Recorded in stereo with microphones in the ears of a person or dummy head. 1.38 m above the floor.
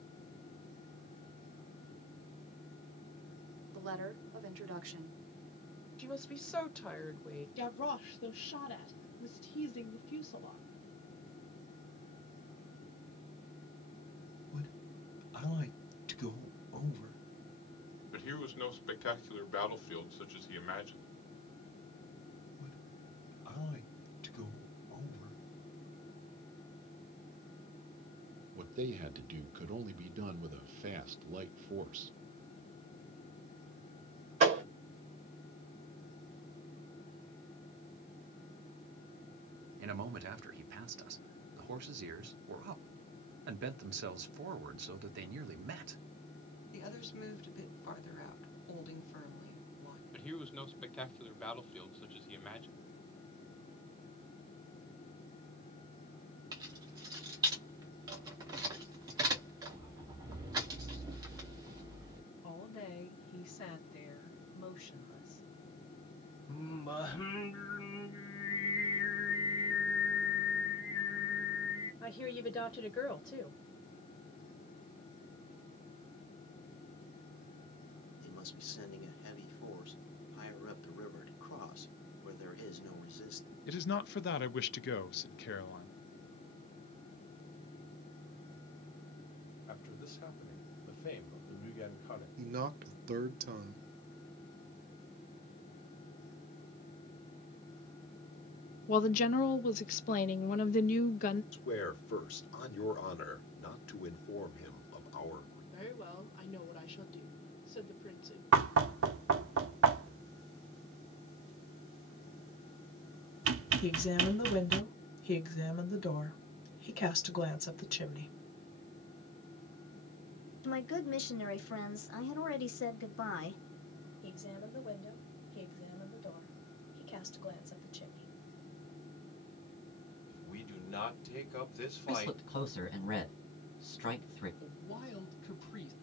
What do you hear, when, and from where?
3.7 s a woman speaking: 70° right (ahead or behind), 0.7 m
6.0 s a woman speaking: 5° left (ahead or behind), 0.6 m
7.6 s a woman speaking: 75° left (ahead or behind), 0.9 m
14.5 s a man speaking: 55° left (ahead or behind), 1.4 m
18.1 s a man speaking: 70° left (ahead or behind), 1.2 m
22.6 s a man speaking: 60° left (ahead or behind), 1.4 m
28.5 s a man speaking: 45° right (ahead or behind), 0.6 m
34.4 s a thud: 35° right (ahead or behind), 1.0 m
39.8 s a man speaking: 60° right (ahead or behind), 0.5 m
46.7 s a woman speaking: 80° left, 1.5 m
50.1 s a man speaking: 5° left (ahead or behind), 0.7 m
56.5 s keys jangling: 15° right (ahead or behind), 0.6 m
62.4 s a woman speaking: 60° left (ahead or behind), 1.0 m
66.5 s singing: 20° left (ahead or behind), 0.8 m
72.0 s a woman speaking: 20° left (ahead or behind), 0.7 m
78.2 s a man speaking: 75° left (ahead or behind), 1.2 m
83.7 s a man speaking: 55° left (ahead or behind), 0.5 m
89.7 s a man speaking: 40° left (ahead or behind), 1.1 m
92.4 s a man speaking: 50° right (ahead or behind), 0.5 m
98.9 s a woman speaking: 50° left (ahead or behind), 0.5 m
101.5 s a man speaking: 65° left (ahead or behind), 1.1 m
105.7 s a woman speaking: 40° left (ahead or behind), 0.9 m
108.5 s knocking: 75° right (ahead or behind), 0.5 m
113.8 s a woman speaking: 45° left (ahead or behind), 1.3 m
120.6 s a woman speaking: 70° left (ahead or behind), 0.9 m
124.2 s a woman speaking: 55° left (ahead or behind), 1.4 m
130.3 s a man speaking: 50° left (ahead or behind), 1.3 m
132.1 s a man speaking: 50° left (ahead or behind), 1.5 m
134.6 s a woman speaking: 70° left (ahead or behind), 1.7 m